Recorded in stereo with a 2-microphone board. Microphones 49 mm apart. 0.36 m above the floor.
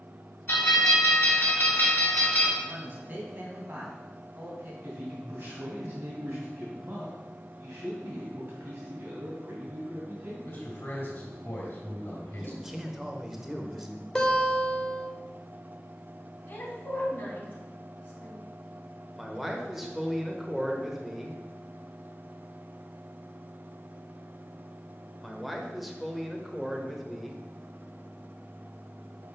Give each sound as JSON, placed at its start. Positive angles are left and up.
{"t": 0.5, "sound": "a bell", "side_deg": 45, "distance_m": 2.5}
{"t": 2.6, "sound": "a man speaking", "side_deg": -40, "distance_m": 2.5}
{"t": 4.8, "sound": "a man speaking", "side_deg": -50, "distance_m": 2.5}
{"t": 10.4, "sound": "a man speaking", "side_deg": 40, "distance_m": 2.5}
{"t": 12.4, "sound": "a man speaking", "side_deg": -10, "distance_m": 0.9}
{"t": 14.2, "sound": "a guitar", "side_deg": 10, "distance_m": 1.3}
{"t": 16.5, "sound": "a woman speaking", "side_deg": 45, "distance_m": 2.5}
{"t": 19.2, "sound": "a man speaking", "side_deg": -5, "distance_m": 1.0}
{"t": 25.2, "sound": "a man speaking", "side_deg": 0, "distance_m": 0.9}